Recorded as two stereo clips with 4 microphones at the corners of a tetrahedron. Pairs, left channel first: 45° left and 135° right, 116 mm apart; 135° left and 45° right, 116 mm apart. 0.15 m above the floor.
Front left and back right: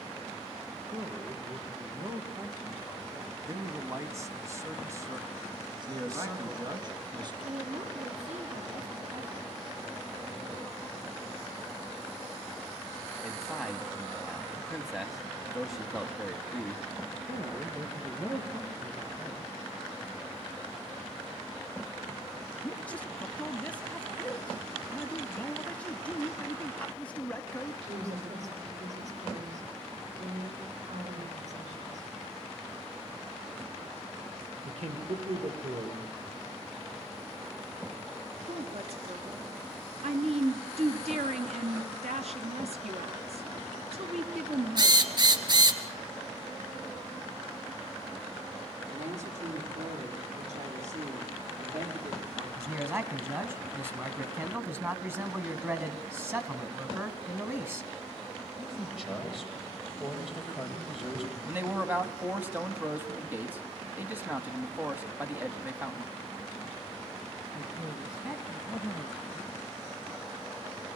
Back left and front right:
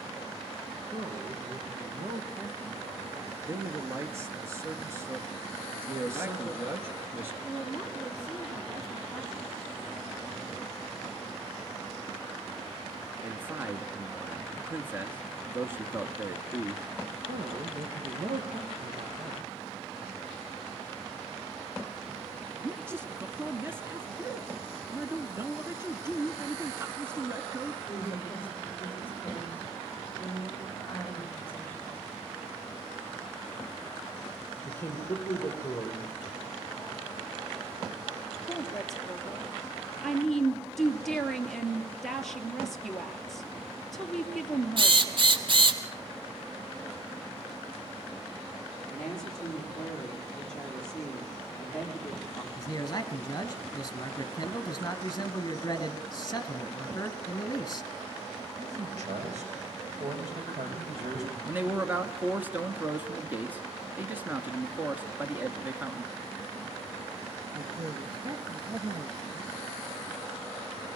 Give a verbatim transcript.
No, no question about that. Dim the lights in a certain circle. You are right, Judge. Yes. And it might not seem like every person. In fact, the princess, though she felt very free. Oh, there is no question about that. You just put on this house here. I don't know what to do if anything happens to Red Coat. You can quickly get to it. Oh, let's go. I mean, do daring and dashing rescue acts. Till we give them more. In answer to the query which I received, I beg you to... As near as I can judge, Miss Margaret Kendall does not resemble your dreaded settlement worker in the least. Just when they were about four stone throws from the gates, they dismounted in the forest by the edge of the fountain.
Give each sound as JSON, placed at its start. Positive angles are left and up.
{"t": 0.9, "sound": "a man speaking", "azimuth_deg": -90, "distance_m": 6.0}
{"t": 3.4, "sound": "a man speaking", "azimuth_deg": -90, "distance_m": 1.9}
{"t": 5.7, "sound": "a man speaking", "azimuth_deg": -105, "distance_m": 2.0}
{"t": 7.4, "sound": "a woman speaking", "azimuth_deg": -135, "distance_m": 7.0}
{"t": 13.2, "sound": "a man speaking", "azimuth_deg": -55, "distance_m": 1.3}
{"t": 17.3, "sound": "a man speaking", "azimuth_deg": -65, "distance_m": 4.5}
{"t": 22.6, "sound": "a man speaking", "azimuth_deg": -15, "distance_m": 1.2}
{"t": 27.9, "sound": "a woman speaking", "azimuth_deg": -150, "distance_m": 9.5}
{"t": 34.6, "sound": "a man speaking", "azimuth_deg": -155, "distance_m": 4.0}
{"t": 38.5, "sound": "a woman speaking", "azimuth_deg": -140, "distance_m": 3.0}
{"t": 44.8, "sound": "a drill", "azimuth_deg": -85, "distance_m": 2.0}
{"t": 48.9, "sound": "a woman speaking", "azimuth_deg": -140, "distance_m": 7.5}
{"t": 52.6, "sound": "a man speaking", "azimuth_deg": 165, "distance_m": 1.8}
{"t": 58.6, "sound": "a man speaking", "azimuth_deg": -50, "distance_m": 8.0}
{"t": 61.5, "sound": "a man speaking", "azimuth_deg": -90, "distance_m": 1.5}
{"t": 67.5, "sound": "a man speaking", "azimuth_deg": -55, "distance_m": 1.7}